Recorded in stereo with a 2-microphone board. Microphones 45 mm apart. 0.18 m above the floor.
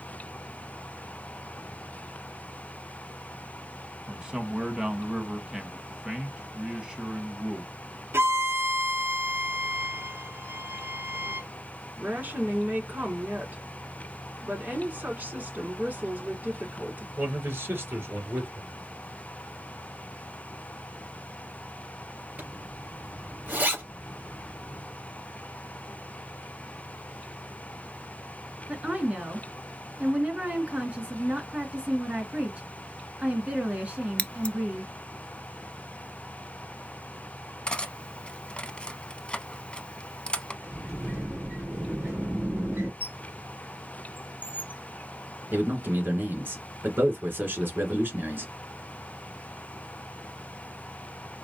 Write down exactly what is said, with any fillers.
From somewhere down the river came a faint, reassuring whoop. Rationing may come yet, but any such system bristles with difficulty. One of his sisters went with him. But I know, and whenever I am conscious of not practicing what I preach, I am bitterly ashamed and grieved. They would not give me their names, but both were socialist revolutionaries.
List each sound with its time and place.
4.1 s a man speaking: 20° right (ahead or behind), 1.1 m
8.1 s a violin: 80° right, 0.7 m
12.0 s a woman speaking: 40° right (ahead or behind), 2 m
17.2 s a man speaking: 60° right (ahead or behind), 2.5 m
22.4 s a zipper: 45° right (ahead or behind), 3.5 m
28.7 s a woman speaking: 35° right (ahead or behind), 1.8 m
34.2 s scissors: 30° left (ahead or behind), 0.7 m
37.7 s cutlery clinking: 25° left (ahead or behind), 0.7 m
40.6 s a sliding door: 60° right (ahead or behind), 2.5 m
43.0 s a squeak: 45° left (ahead or behind), 0.5 m
45.5 s a man speaking: 55° right (ahead or behind), 2 m